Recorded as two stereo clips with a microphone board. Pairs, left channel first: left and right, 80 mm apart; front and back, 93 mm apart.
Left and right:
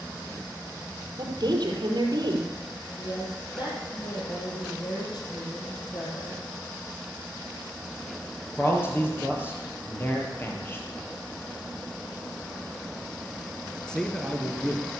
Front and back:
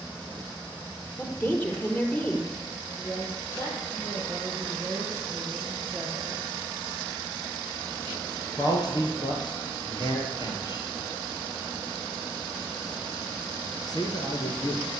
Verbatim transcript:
What danger can there be? Yes, that may all be very scary and clever. Clouds being flux never vanished. Same thing I would do.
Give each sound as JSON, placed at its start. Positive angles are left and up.
{"t": 1.2, "sound": "a woman speaking", "azimuth_deg": -65, "distance_m": 3.5}
{"t": 3.0, "sound": "a woman speaking", "azimuth_deg": 65, "distance_m": 4.5}
{"t": 8.6, "sound": "a man speaking", "azimuth_deg": 30, "distance_m": 3.5}
{"t": 13.9, "sound": "a man speaking", "azimuth_deg": 15, "distance_m": 1.7}